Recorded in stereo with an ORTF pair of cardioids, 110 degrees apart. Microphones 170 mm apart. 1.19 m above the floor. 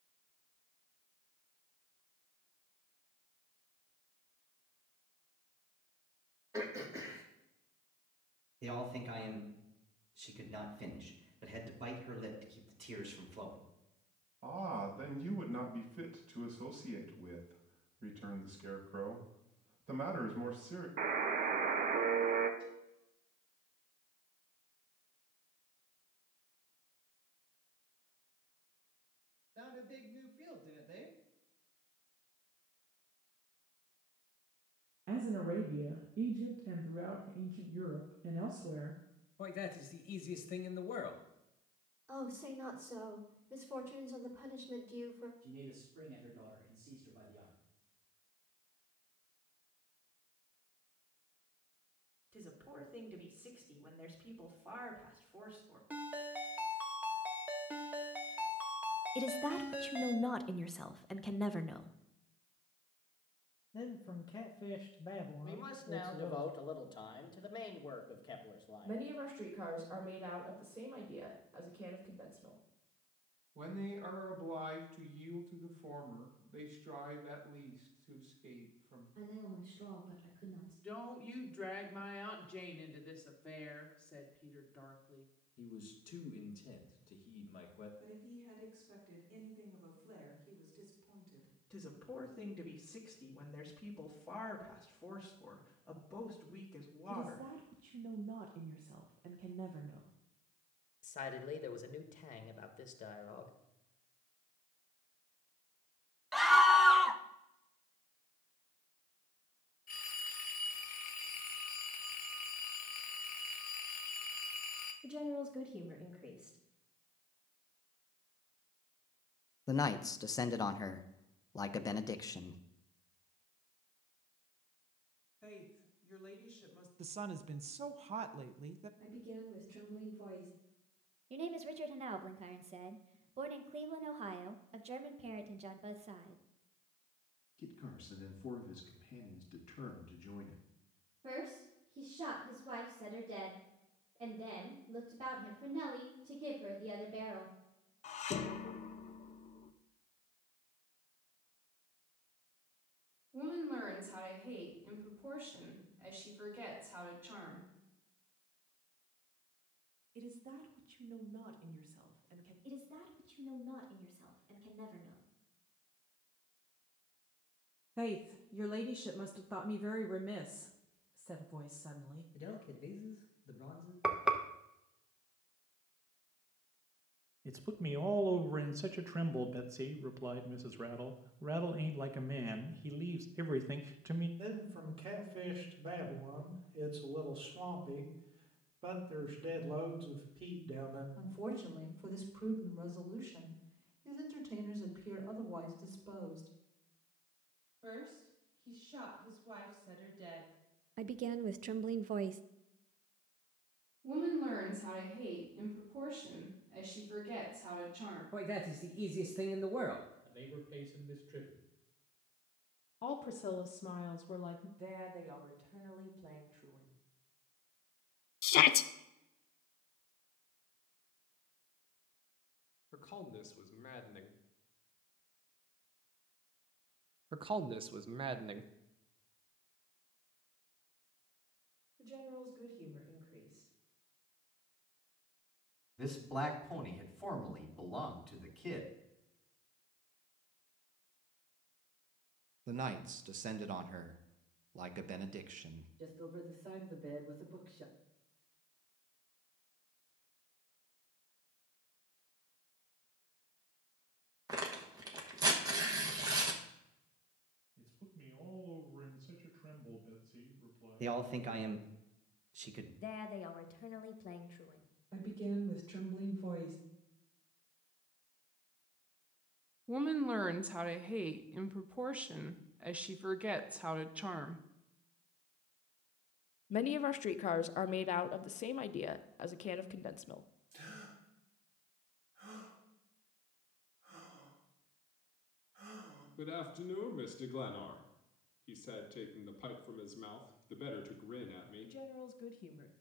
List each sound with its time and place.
6.5 s throat clearing: 20° right, 1.8 m
8.6 s a man speaking: 40° right, 3.5 m
14.4 s a man speaking: 50° right, 5 m
21.0 s a buzzer: 55° right, 0.9 m
22.6 s a cowbell: 35° right, 4 m
29.6 s a woman speaking: 60° right, 5 m
35.1 s a woman speaking: 55° right, 1.4 m
39.4 s a man speaking: 60° left, 1.2 m
42.1 s a woman speaking: 15° right, 3.5 m
45.4 s a man speaking: 65° right, 3 m
52.3 s a woman speaking: 10° right, 3 m
55.9 s a ringtone: 10° right, 1.2 m
59.1 s a woman speaking: straight ahead, 0.8 m
63.7 s a man speaking: 25° left, 0.8 m
65.4 s a man speaking: 25° left, 1.4 m
68.8 s a woman speaking: 25° right, 4.5 m
73.5 s a man speaking: 50° right, 4 m
79.2 s a woman speaking: 55° right, 3.5 m
80.8 s a woman speaking: 5° left, 2.5 m
85.6 s a man speaking: 55° left, 1.9 m
88.0 s a woman speaking: 70° right, 3 m
91.7 s a woman speaking: 5° left, 1.8 m
97.1 s a woman speaking: 60° right, 0.9 m
101.0 s a man speaking: 50° left, 1.2 m
106.3 s a scream: straight ahead, 0.8 m
109.9 s a phone ringing: 55° left, 1.0 m
115.0 s a woman speaking: 5° right, 1.8 m
119.7 s a man speaking: 20° left, 0.6 m
125.4 s a woman speaking: 5° left, 2.5 m
127.0 s a woman speaking: 40° right, 0.7 m
129.0 s a woman speaking: 70° right, 3 m
131.3 s a woman speaking: 40° right, 1.0 m
137.6 s a man speaking: 50° left, 1.8 m
141.2 s a woman speaking: 40° right, 3 m
148.0 s dishes clattering: 45° left, 0.6 m
153.3 s a woman speaking: 15° right, 3.5 m
160.2 s a woman speaking: 55° right, 1.7 m
162.6 s a woman speaking: 50° right, 4.5 m
168.0 s a woman speaking: 10° right, 0.8 m
172.3 s a man speaking: 55° left, 1.6 m
174.0 s frying: 5° right, 1.0 m
177.4 s a man speaking: 20° right, 1.0 m
184.4 s a man speaking: 35° right, 2.5 m
191.2 s a woman speaking: 20° right, 3.5 m
197.8 s a woman speaking: 30° right, 5 m
201.0 s a woman speaking: 55° right, 0.6 m
204.0 s a woman speaking: 50° right, 3 m
208.3 s a man speaking: 15° right, 0.9 m
210.2 s a man speaking: 25° right, 4 m
213.0 s a woman speaking: 45° left, 0.8 m
214.8 s a woman speaking: 50° right, 4.5 m
218.4 s a shout: 65° left, 0.6 m
222.9 s a man speaking: 45° left, 1.1 m
227.3 s a man speaking: 35° right, 0.7 m
232.0 s a woman speaking: 25° right, 3.5 m
236.0 s a man speaking: straight ahead, 3 m
242.7 s a man speaking: 50° right, 0.8 m
246.0 s a man speaking: 65° right, 4.5 m
254.5 s tearing paper: 25° right, 1.1 m
257.8 s a man speaking: 55° right, 5 m
261.0 s a man speaking: 45° right, 1.0 m
263.0 s a woman speaking: 55° left, 1.3 m
265.1 s a woman speaking: 35° right, 5 m
269.9 s a woman speaking: 10° right, 0.7 m
276.7 s a woman speaking: 45° left, 0.5 m
280.7 s a gasp: 70° right, 3.5 m
286.4 s a man speaking: 50° left, 2.0 m
291.8 s a woman speaking: 60° left, 1.3 m